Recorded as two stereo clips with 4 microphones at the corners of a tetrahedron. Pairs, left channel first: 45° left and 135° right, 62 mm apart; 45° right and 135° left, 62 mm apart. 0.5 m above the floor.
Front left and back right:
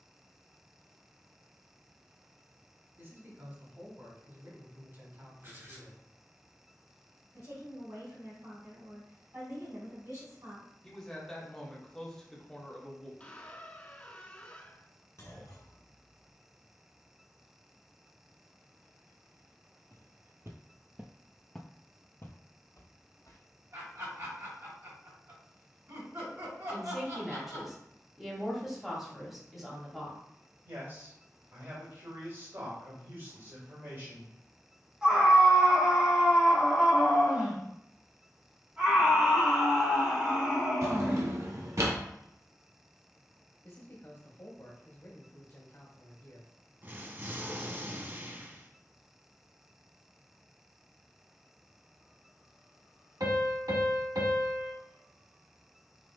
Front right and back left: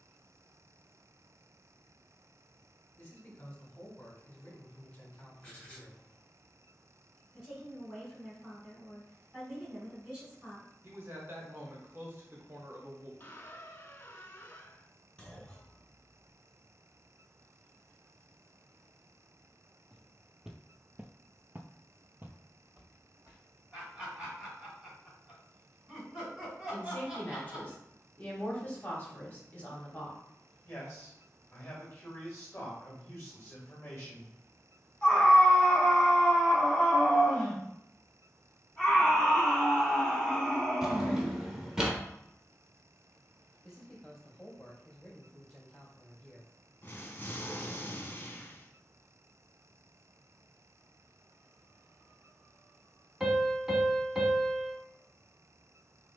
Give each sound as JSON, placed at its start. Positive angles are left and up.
{"t": 3.0, "sound": "a man speaking", "azimuth_deg": -100, "distance_m": 2.0}
{"t": 5.4, "sound": "writing", "azimuth_deg": -110, "distance_m": 2.0}
{"t": 7.3, "sound": "a woman speaking", "azimuth_deg": -150, "distance_m": 2.0}
{"t": 10.8, "sound": "a man speaking", "azimuth_deg": 125, "distance_m": 1.2}
{"t": 13.2, "sound": "a squeak", "azimuth_deg": -15, "distance_m": 0.5}
{"t": 15.2, "sound": "a clunk", "azimuth_deg": 25, "distance_m": 1.4}
{"t": 19.9, "sound": "footsteps", "azimuth_deg": -140, "distance_m": 0.9}
{"t": 23.7, "sound": "laughter", "azimuth_deg": -150, "distance_m": 2.0}
{"t": 26.7, "sound": "a woman speaking", "azimuth_deg": -50, "distance_m": 1.3}
{"t": 30.6, "sound": "a man speaking", "azimuth_deg": -110, "distance_m": 1.6}
{"t": 35.0, "sound": "a scream", "azimuth_deg": -90, "distance_m": 1.2}
{"t": 40.8, "sound": "a drawer", "azimuth_deg": -150, "distance_m": 0.9}
{"t": 43.6, "sound": "a man speaking", "azimuth_deg": 50, "distance_m": 1.8}
{"t": 46.8, "sound": "an explosion", "azimuth_deg": -90, "distance_m": 0.5}
{"t": 53.2, "sound": "a piano", "azimuth_deg": -140, "distance_m": 1.0}